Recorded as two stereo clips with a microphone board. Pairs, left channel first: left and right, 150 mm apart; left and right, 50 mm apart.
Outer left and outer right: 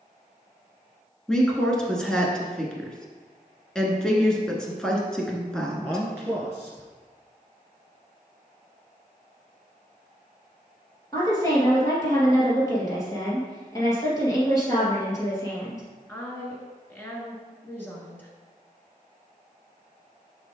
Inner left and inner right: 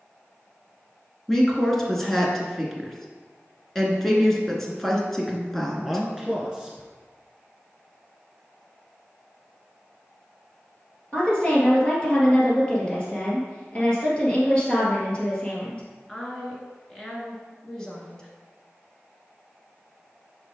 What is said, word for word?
Recourse was had to figures, and figures but sufficed to confound. Unclasp. All the same, I would like to have another look at it, I said, and I slipped an English sovereign into his hand. I am resigned.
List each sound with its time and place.
1.3 s a woman speaking: 5° left (ahead or behind), 1.1 m
5.8 s a man speaking: 15° right (ahead or behind), 1.7 m
11.1 s a woman speaking: 20° left (ahead or behind), 2.5 m
16.1 s a woman speaking: 15° left (ahead or behind), 1.4 m